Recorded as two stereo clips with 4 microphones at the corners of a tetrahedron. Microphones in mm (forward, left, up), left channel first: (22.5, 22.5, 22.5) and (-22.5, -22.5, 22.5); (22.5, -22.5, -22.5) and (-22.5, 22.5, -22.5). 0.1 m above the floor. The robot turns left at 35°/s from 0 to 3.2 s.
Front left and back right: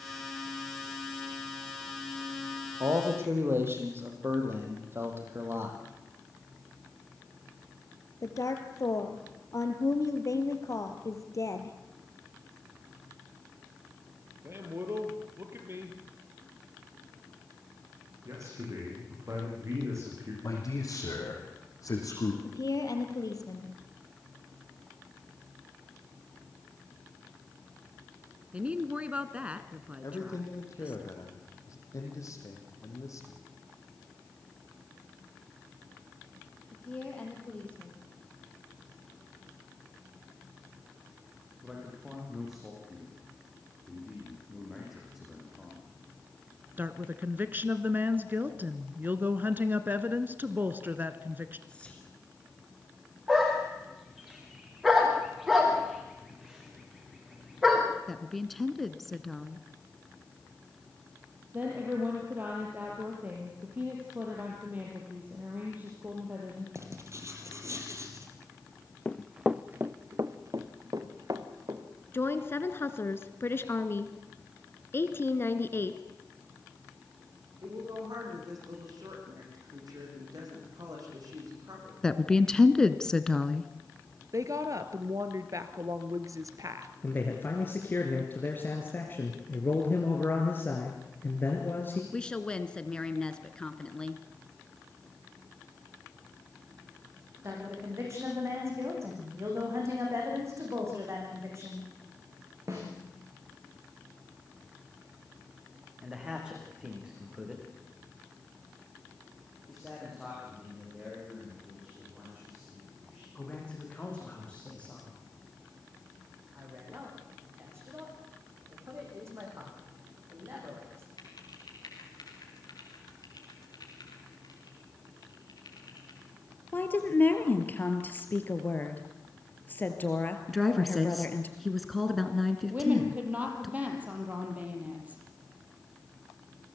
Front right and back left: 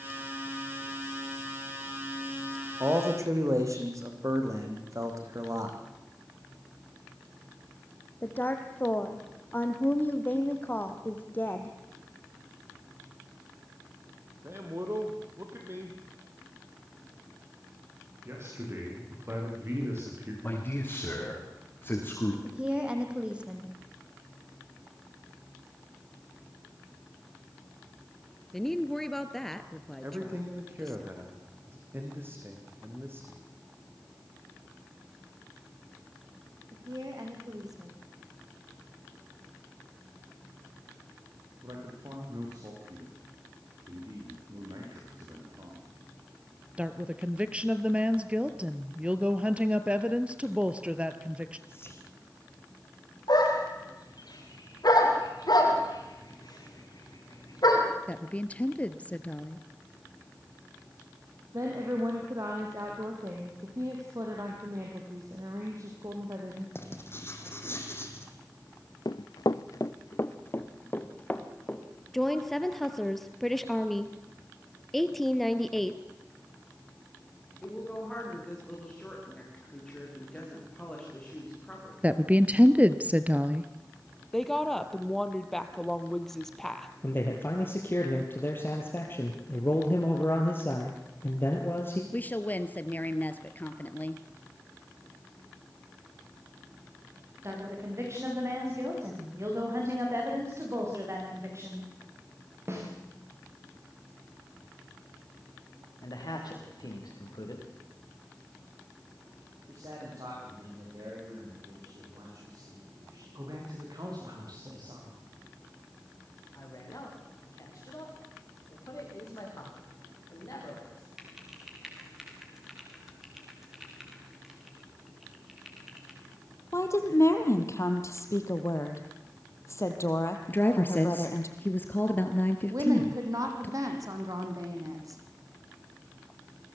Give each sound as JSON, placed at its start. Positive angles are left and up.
{"t": 2.8, "sound": "a man speaking", "azimuth_deg": -170, "distance_m": 4.5}
{"t": 8.2, "sound": "a woman speaking", "azimuth_deg": 15, "distance_m": 3.0}
{"t": 14.4, "sound": "a man speaking", "azimuth_deg": 180, "distance_m": 3.5}
{"t": 18.2, "sound": "a man speaking", "azimuth_deg": -175, "distance_m": 10.0}
{"t": 20.4, "sound": "a man speaking", "azimuth_deg": 15, "distance_m": 5.0}
{"t": 22.4, "sound": "a woman speaking", "azimuth_deg": 65, "distance_m": 3.5}
{"t": 28.5, "sound": "a woman speaking", "azimuth_deg": -115, "distance_m": 1.1}
{"t": 30.0, "sound": "a man speaking", "azimuth_deg": 80, "distance_m": 5.0}
{"t": 36.7, "sound": "a woman speaking", "azimuth_deg": 115, "distance_m": 5.0}
{"t": 41.6, "sound": "a man speaking", "azimuth_deg": 140, "distance_m": 6.5}
{"t": 46.8, "sound": "a woman speaking", "azimuth_deg": -165, "distance_m": 1.3}
{"t": 51.7, "sound": "whispering", "azimuth_deg": -20, "distance_m": 1.9}
{"t": 53.3, "sound": "a dog barking", "azimuth_deg": -50, "distance_m": 7.0}
{"t": 58.1, "sound": "a woman speaking", "azimuth_deg": -35, "distance_m": 1.1}
{"t": 61.5, "sound": "a woman speaking", "azimuth_deg": 165, "distance_m": 3.5}
{"t": 66.8, "sound": "writing", "azimuth_deg": -95, "distance_m": 3.5}
{"t": 69.0, "sound": "running footsteps", "azimuth_deg": -25, "distance_m": 0.7}
{"t": 72.1, "sound": "a woman speaking", "azimuth_deg": 40, "distance_m": 1.6}
{"t": 77.6, "sound": "a woman speaking", "azimuth_deg": -120, "distance_m": 7.5}
{"t": 82.0, "sound": "a woman speaking", "azimuth_deg": 110, "distance_m": 1.1}
{"t": 84.3, "sound": "a woman speaking", "azimuth_deg": -125, "distance_m": 1.7}
{"t": 87.0, "sound": "a man speaking", "azimuth_deg": 0, "distance_m": 2.5}
{"t": 92.1, "sound": "a woman speaking", "azimuth_deg": -15, "distance_m": 1.2}
{"t": 97.4, "sound": "a woman speaking", "azimuth_deg": 180, "distance_m": 9.5}
{"t": 102.7, "sound": "a snare drum", "azimuth_deg": -175, "distance_m": 7.0}
{"t": 106.0, "sound": "a man speaking", "azimuth_deg": -60, "distance_m": 7.5}
{"t": 109.7, "sound": "a man speaking", "azimuth_deg": 135, "distance_m": 8.0}
{"t": 113.3, "sound": "a man speaking", "azimuth_deg": 120, "distance_m": 9.0}
{"t": 116.5, "sound": "a man speaking", "azimuth_deg": -85, "distance_m": 9.0}
{"t": 121.2, "sound": "typing on a keyboard", "azimuth_deg": 50, "distance_m": 6.0}
{"t": 126.7, "sound": "a woman speaking", "azimuth_deg": -10, "distance_m": 2.5}
{"t": 130.5, "sound": "a woman speaking", "azimuth_deg": -45, "distance_m": 1.5}
{"t": 132.7, "sound": "a woman speaking", "azimuth_deg": 160, "distance_m": 4.5}